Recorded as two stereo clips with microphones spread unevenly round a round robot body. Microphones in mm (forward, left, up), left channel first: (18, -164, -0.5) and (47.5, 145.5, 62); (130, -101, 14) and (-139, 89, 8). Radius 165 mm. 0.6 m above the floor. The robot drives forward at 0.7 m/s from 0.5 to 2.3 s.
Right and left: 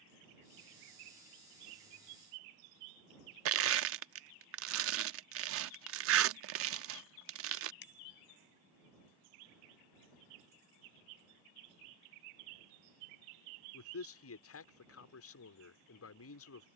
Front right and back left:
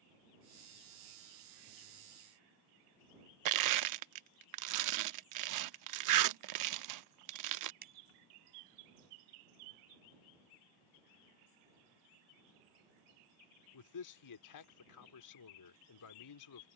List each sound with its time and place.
3.5 s crushing: 135° left
7.8 s a bicycle bell: 155° right
13.7 s a man speaking: 60° right